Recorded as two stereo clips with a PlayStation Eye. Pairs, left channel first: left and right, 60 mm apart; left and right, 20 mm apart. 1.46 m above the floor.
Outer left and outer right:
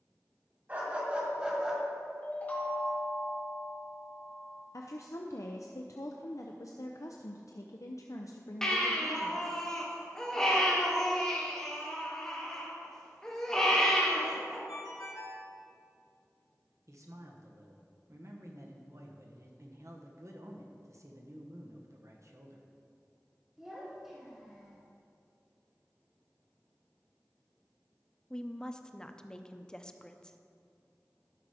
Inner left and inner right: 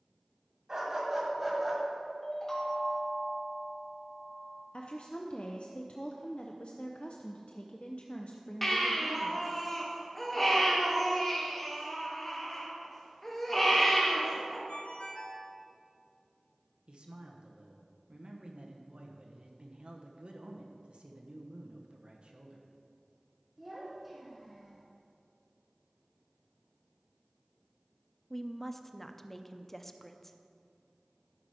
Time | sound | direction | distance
0.7 | a dog barking | 30° right (ahead or behind) | 2 m
2.2 | a chime | 25° left (ahead or behind) | 1.3 m
4.7 | a woman speaking | 65° left (ahead or behind) | 0.6 m
8.6 | a baby crying | 10° left (ahead or behind) | 1.8 m
14.7 | a ringtone | 60° left (ahead or behind) | 1.3 m
16.9 | a man speaking | 60° right (ahead or behind) | 1.2 m
23.6 | a child speaking | 5° right (ahead or behind) | 3.5 m
28.3 | a woman speaking | 10° left (ahead or behind) | 0.6 m